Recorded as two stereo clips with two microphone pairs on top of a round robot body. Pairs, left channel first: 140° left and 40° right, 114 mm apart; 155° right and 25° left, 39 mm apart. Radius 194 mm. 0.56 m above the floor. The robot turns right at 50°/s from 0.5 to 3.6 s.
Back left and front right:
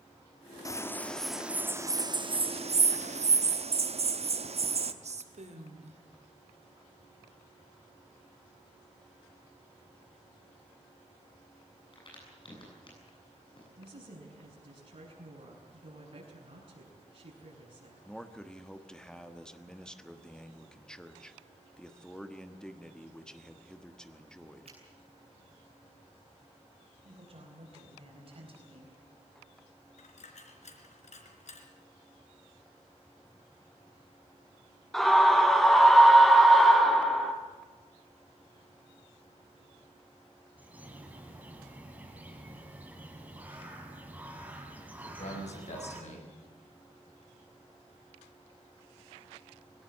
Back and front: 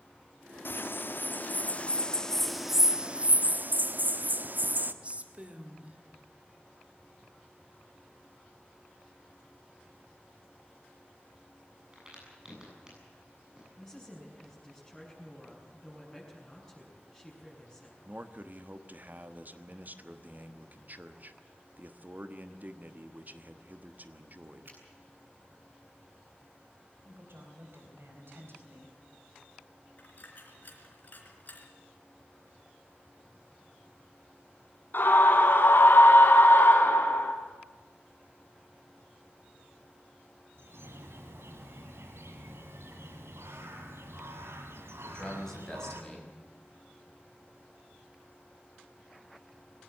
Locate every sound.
0.7 s a bird: 160° right, 1.3 m; by 4.9 s 15° right, 1.3 m
5.0 s a woman speaking: 30° right, 2 m
11.9 s a crack: 95° left, 7.5 m
13.8 s a woman speaking: 60° right, 5.5 m
18.1 s a man speaking: 65° left, 1.5 m
24.7 s a finger snap: 5° right, 7.5 m
27.0 s a woman speaking: straight ahead, 4.5 m
30.0 s a dropped coin: 160° left, 3.5 m
34.9 s a scream: 135° right, 2 m
40.6 s a bird: 40° left, 1.6 m
45.0 s a man speaking: 130° left, 6 m